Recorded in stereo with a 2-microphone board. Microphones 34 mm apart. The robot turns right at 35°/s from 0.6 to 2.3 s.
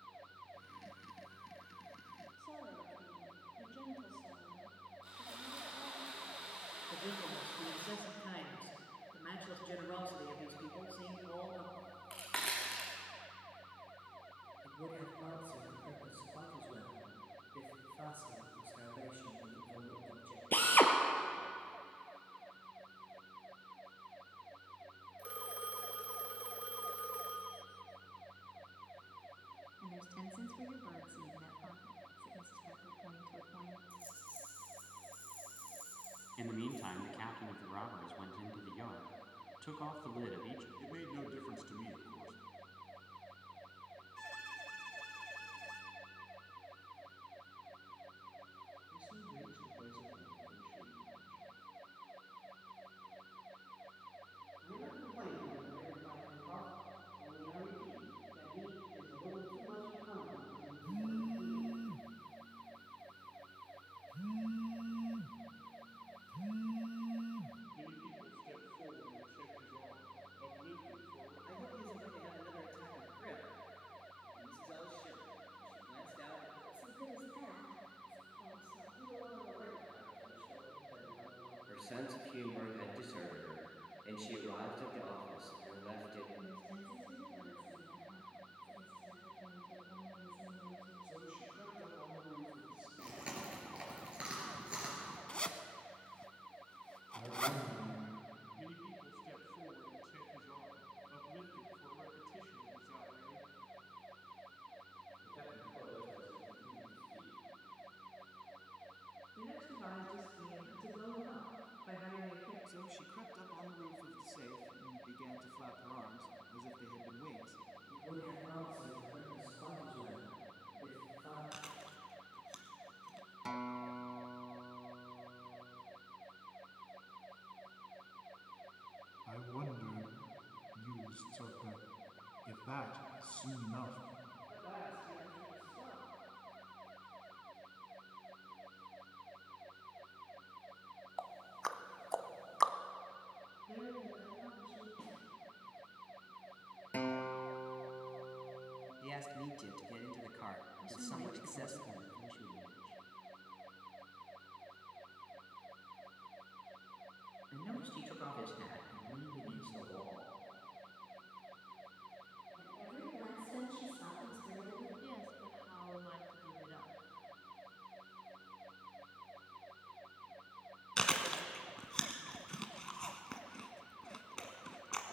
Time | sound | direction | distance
2.4 | a woman speaking | 20° left (ahead or behind) | 3.5 m
5.0 | sawing | 30° right (ahead or behind) | 3 m
6.9 | a man speaking | 55° left (ahead or behind) | 2.5 m
11.8 | a crack | 10° left (ahead or behind) | 4 m
14.6 | a man speaking | 65° right (ahead or behind) | 3.5 m
20.5 | a drill | 70° left (ahead or behind) | 1.4 m
25.2 | a phone ringing | 45° right (ahead or behind) | 2 m
29.8 | a woman speaking | 40° right (ahead or behind) | 1.2 m
33.9 | a rattle | 50° right (ahead or behind) | 2.5 m
36.4 | a man speaking | 15° left (ahead or behind) | 1.2 m
40.8 | a man speaking | 15° right (ahead or behind) | 1.3 m
44.2 | a violin | 10° left (ahead or behind) | 3 m
48.9 | a man speaking | 40° right (ahead or behind) | 3 m
54.6 | a man speaking | 50° right (ahead or behind) | 7.5 m
60.8 | a phone buzzing | 45° right (ahead or behind) | 0.7 m
67.7 | a man speaking | 70° right (ahead or behind) | 3 m
71.5 | a man speaking | 35° left (ahead or behind) | 3.5 m
76.6 | a woman speaking | 35° right (ahead or behind) | 3.5 m
79.0 | a man speaking | 40° right (ahead or behind) | 6 m
81.7 | a man speaking | 10° right (ahead or behind) | 4 m
86.3 | a woman speaking | 45° left (ahead or behind) | 5.5 m
91.0 | a man speaking | 30° right (ahead or behind) | 5.5 m
93.0 | chewing | 35° right (ahead or behind) | 3.5 m
95.3 | a zipper | 35° left (ahead or behind) | 0.8 m
97.2 | a man speaking | 20° right (ahead or behind) | 3.5 m
98.5 | a man speaking | 5° right (ahead or behind) | 1.5 m
105.2 | a man speaking | 40° left (ahead or behind) | 6.5 m
109.4 | a woman speaking | 25° left (ahead or behind) | 1.9 m
112.7 | a man speaking | 10° right (ahead or behind) | 1.2 m
117.9 | a man speaking | 5° left (ahead or behind) | 6.5 m
121.5 | chewing | 20° right (ahead or behind) | 1.3 m
123.5 | a guitar | 10° right (ahead or behind) | 0.6 m
129.3 | a man speaking | 35° left (ahead or behind) | 1.5 m
134.5 | a woman speaking | 55° right (ahead or behind) | 5.5 m
141.2 | ticking | 20° left (ahead or behind) | 0.6 m
143.7 | a woman speaking | 40° right (ahead or behind) | 2 m
145.0 | a snare drum | 15° left (ahead or behind) | 5 m
146.9 | a guitar | 60° left (ahead or behind) | 1.0 m
149.0 | a man speaking | 20° right (ahead or behind) | 1.1 m
150.8 | a man speaking | 20° left (ahead or behind) | 1.2 m
157.5 | a man speaking | 45° left (ahead or behind) | 3 m
162.6 | a woman speaking | 30° left (ahead or behind) | 6.5 m
165.0 | a woman speaking | 25° right (ahead or behind) | 1.3 m
171.0 | chewing | 20° left (ahead or behind) | 1.2 m